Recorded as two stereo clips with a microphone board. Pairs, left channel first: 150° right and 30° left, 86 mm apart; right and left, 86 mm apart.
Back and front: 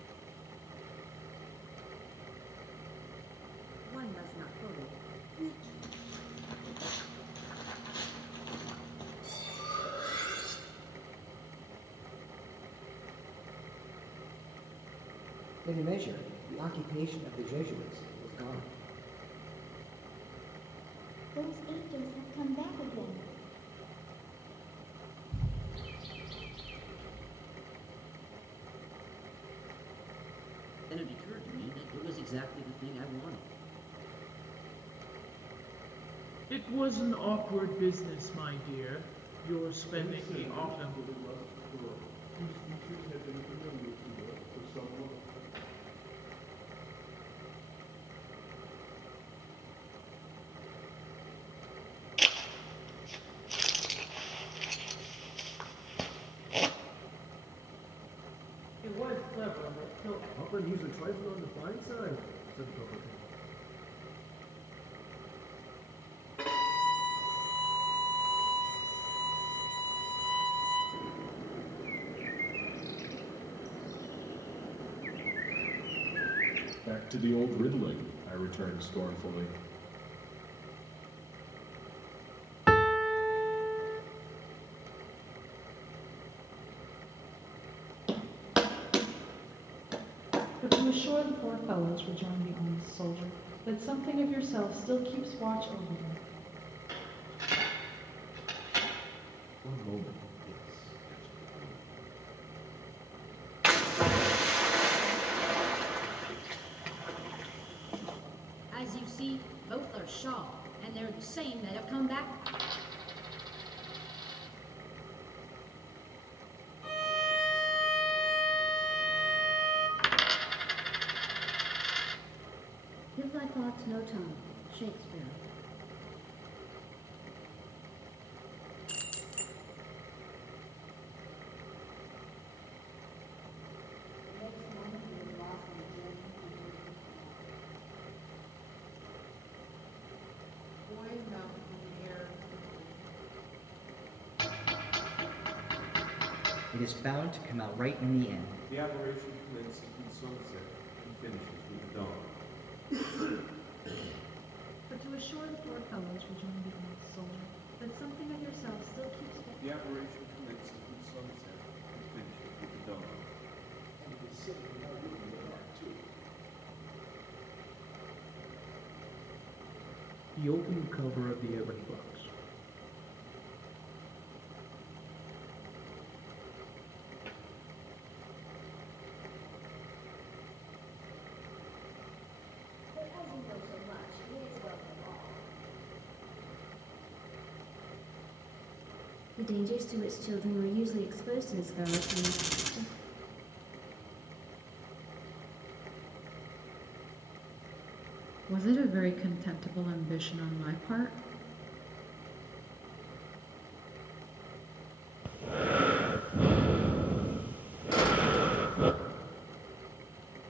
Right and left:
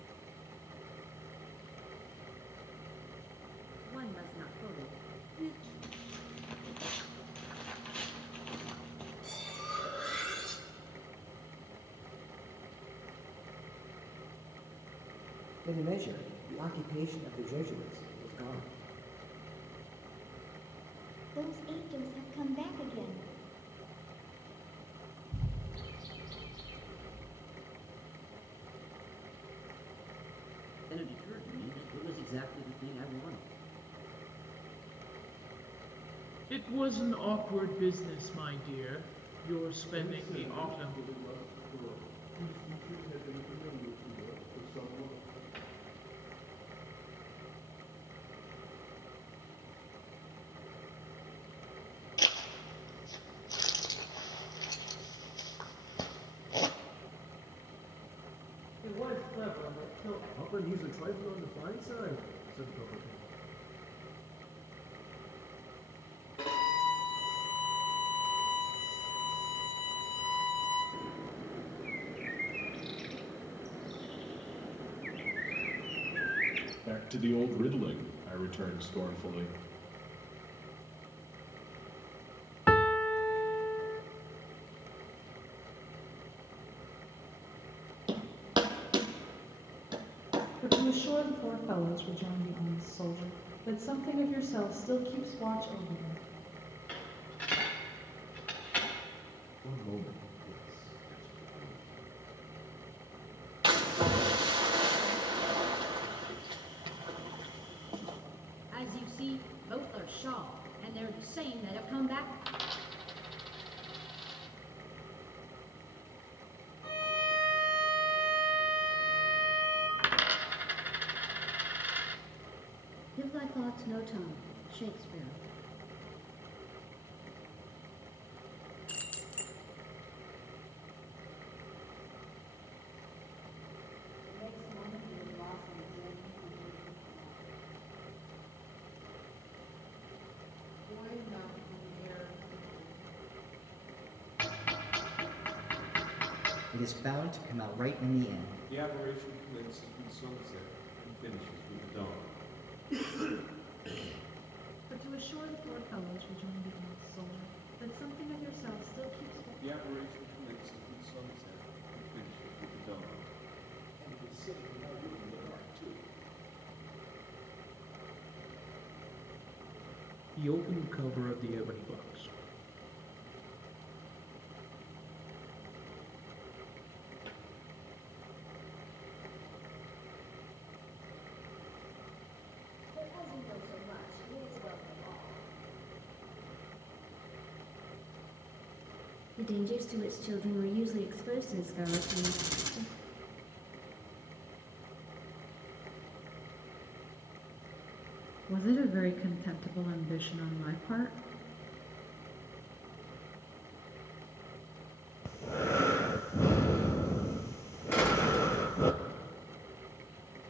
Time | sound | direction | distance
3.9 | a woman speaking | 30° left | 1.3 m
5.6 | tearing paper | 165° right | 1.9 m
9.2 | cutlery clinking | 175° right | 3 m
15.7 | a man speaking | 35° left | 3 m
21.4 | a woman speaking | straight behind | 3.5 m
25.3 | a bird | 115° left | 2.5 m
30.9 | a man speaking | 75° right | 1.2 m
36.5 | a woman speaking | 145° right | 1.3 m
40.0 | a man speaking | 60° right | 3.5 m
45.5 | a cupboard door | 15° right | 6 m
52.2 | a zipper | 60° right | 0.8 m
58.8 | a woman speaking | 85° right | 2.5 m
60.4 | a man speaking | 110° right | 1.6 m
66.4 | a violin | 80° right | 3.5 m
70.9 | a bird | 170° right | 0.6 m
76.8 | a man speaking | 170° right | 3 m
82.7 | a piano | 65° right | 0.6 m
88.1 | hammering | 110° left | 1.6 m
90.6 | a woman speaking | 40° right | 3 m
96.9 | a dropped coin | 20° right | 7 m
99.6 | a man speaking | 75° right | 2.5 m
103.6 | a splash | 105° left | 2.5 m
108.7 | a woman speaking | 135° left | 1.6 m
112.4 | a dropped coin | straight ahead | 1.7 m
116.8 | a violin | 60° right | 3 m
120.0 | a dropped coin | 130° left | 0.7 m
123.2 | a woman speaking | 20° right | 1.3 m
128.9 | keys jangling | 115° right | 0.7 m
134.3 | a woman speaking | 150° right | 5.5 m
140.9 | a woman speaking | 65° right | 5.5 m
144.4 | ticking | 155° right | 5.5 m
146.7 | a man speaking | 95° left | 1.6 m
148.7 | a man speaking | 100° right | 4.5 m
152.9 | a cough | straight ahead | 2.5 m
154.9 | a woman speaking | 115° right | 1.8 m
159.6 | a man speaking | 75° left | 4 m
164.0 | a man speaking | 10° left | 4.5 m
170.4 | a man speaking | straight behind | 1.5 m
177.2 | a cupboard door | 80° left | 1.7 m
182.9 | a woman speaking | 35° right | 4.5 m
189.4 | a woman speaking | 35° left | 1.9 m
191.8 | a rattle | 120° left | 3.5 m
198.5 | a woman speaking | 45° right | 1.2 m
205.2 | breathing | 40° right | 1.0 m
207.9 | a door slam | 155° right | 4.5 m